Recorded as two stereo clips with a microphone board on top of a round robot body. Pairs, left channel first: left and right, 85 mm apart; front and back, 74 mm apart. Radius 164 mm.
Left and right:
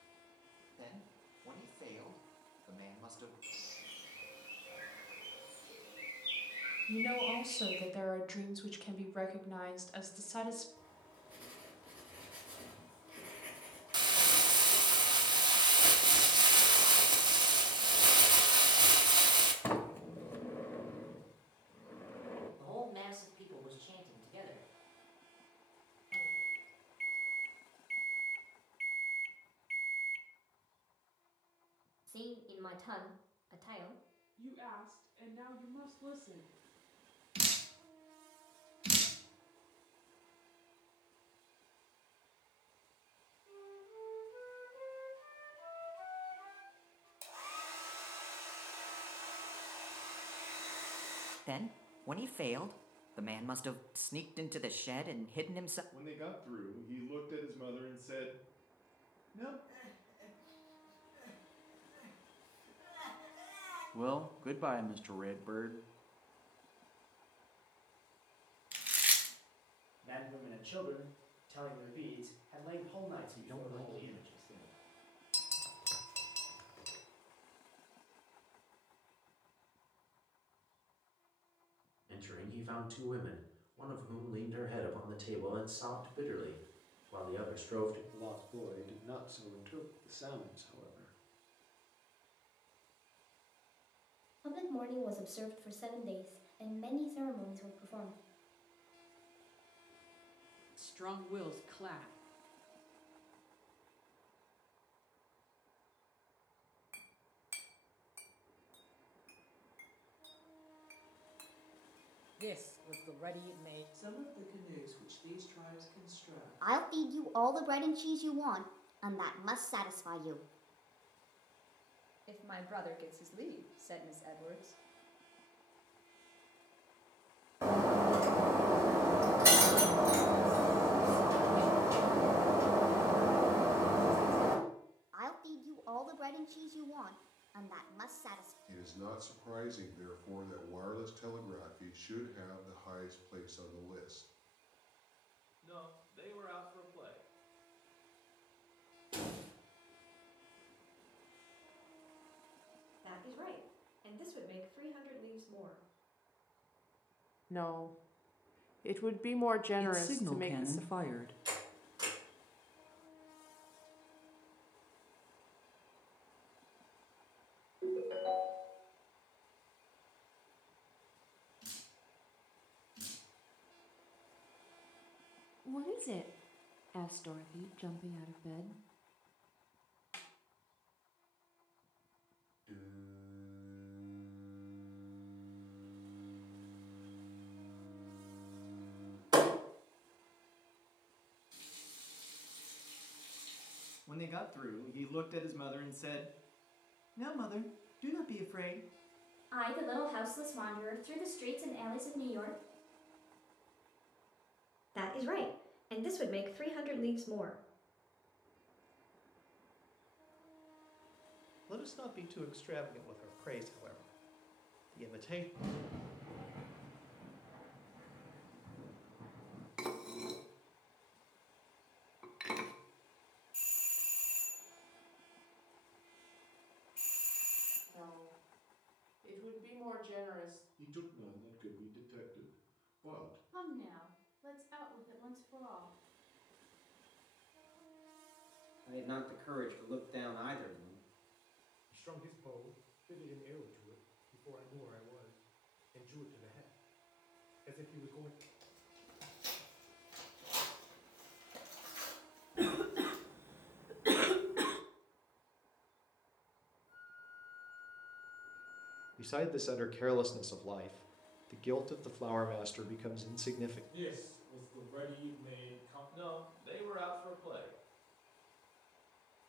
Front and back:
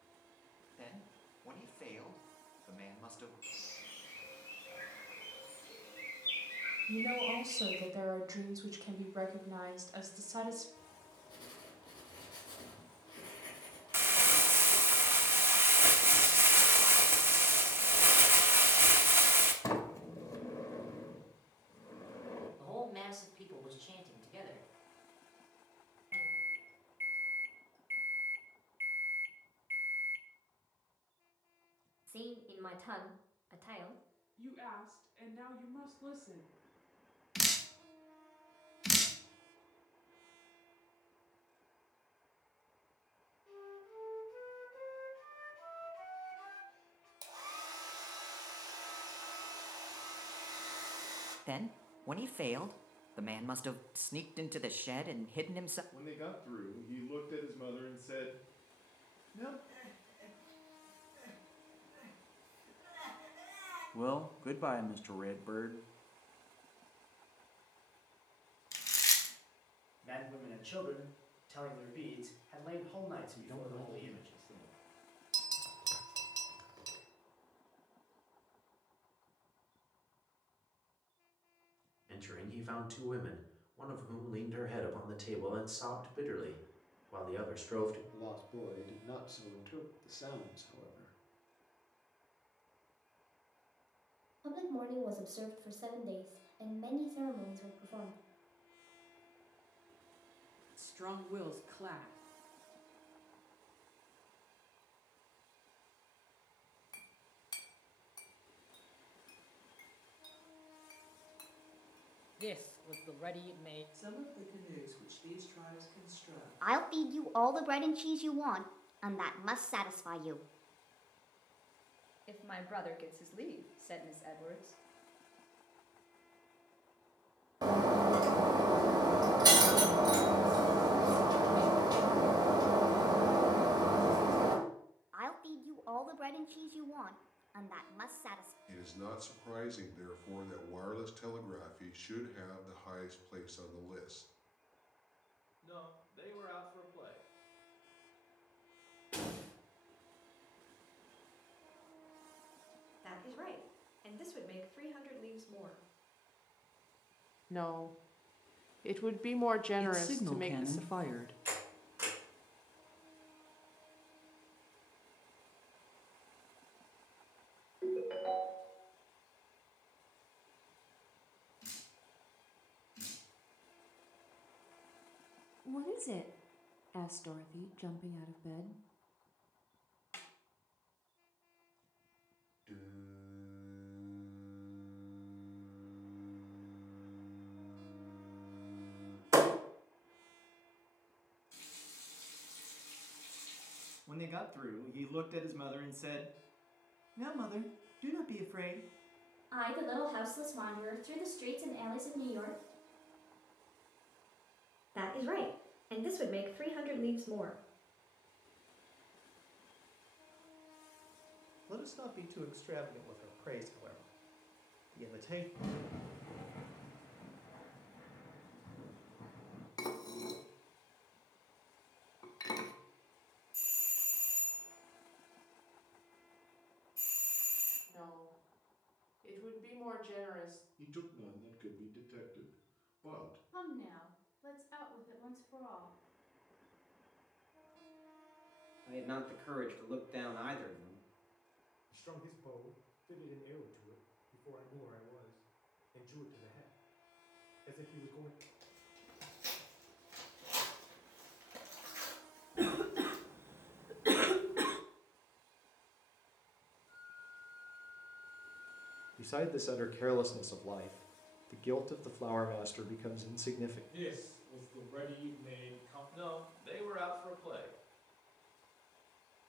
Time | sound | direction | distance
0.8 | a man speaking | 70° right | 1.6 m
3.4 | a bird | 45° right | 3.5 m
6.9 | a woman speaking | 175° left | 1.6 m
10.8 | writing | 15° right | 1.8 m
13.9 | crumpling | 120° right | 0.8 m
19.6 | a sliding door | 30° left | 0.9 m
22.6 | a man speaking | 90° right | 4 m
26.1 | a microwave | 175° left | 0.8 m
32.1 | a woman speaking | 125° right | 1.4 m
34.4 | a woman speaking | 95° right | 4 m
37.4 | dripping | 90° right | 0.7 m
43.5 | a flute | 80° right | 2.5 m
47.2 | a hair dryer | 150° right | 1.1 m
51.5 | a man speaking | 140° right | 0.6 m
55.9 | a man speaking | 40° right | 1.2 m
59.7 | crying | 130° right | 3.5 m
63.9 | a man speaking | 25° right | 0.7 m
68.7 | chewing | 25° right | 1.2 m
70.0 | a man speaking | 85° right | 4 m
73.3 | a man speaking | 5° right | 1.3 m
75.3 | a bell | 150° left | 0.7 m
82.1 | a man speaking | 95° right | 3 m
88.1 | a man speaking | 30° right | 1.4 m
94.4 | a woman speaking | 175° right | 1.9 m
100.8 | a woman speaking | 165° right | 0.9 m
106.9 | a clink | 25° right | 1.1 m
112.4 | a man speaking | 60° right | 0.7 m
113.9 | a woman speaking | 130° right | 2.5 m
116.6 | a woman speaking | 105° right | 0.8 m
122.3 | a woman speaking | 65° right | 1.2 m
127.6 | breaking glass | 150° right | 1.1 m
135.1 | a woman speaking | 125° right | 0.8 m
138.7 | a man speaking | 85° right | 1.7 m
145.6 | a man speaking | 25° right | 2 m
149.1 | a door slam | 70° right | 2 m
153.0 | a woman speaking | 90° right | 1.7 m
157.5 | a woman speaking | 65° left | 0.6 m
159.8 | a woman speaking | 55° left | 0.7 m
161.4 | a camera shutter | 120° right | 3.5 m
167.8 | a ringtone | 100° right | 1.9 m
171.6 | dripping | 45° right | 3 m
175.7 | a woman speaking | 30° left | 0.7 m
180.1 | a snare drum | 40° left | 1.1 m
182.7 | singing | 105° right | 3 m
189.3 | a thud | 130° right | 0.6 m
191.5 | a running tap | 55° right | 2.5 m
194.1 | a man speaking | 140° left | 1.1 m
199.5 | a woman speaking | 150° right | 2 m
204.9 | a woman speaking | 175° left | 1.2 m
211.7 | a man speaking | 170° left | 1.0 m
215.6 | a crack | 40° right | 0.9 m
219.8 | dishes clattering | 10° right | 0.9 m
223.5 | a doorbell | 10° left | 2.5 m
227.9 | a woman speaking | 70° right | 2 m
230.8 | a man speaking | 70° right | 4 m
233.5 | a woman speaking | 40° right | 2.5 m
238.9 | a man speaking | 110° right | 1.9 m
241.9 | a man speaking | 20° right | 2 m
248.4 | tearing paper | 125° right | 2.5 m
252.6 | a cough | 140° right | 0.7 m
256.9 | a flute | 100° right | 3.5 m
259.2 | a man speaking | 15° left | 1.0 m
263.9 | a man speaking | 100° right | 4 m
266.1 | a man speaking | 95° right | 3 m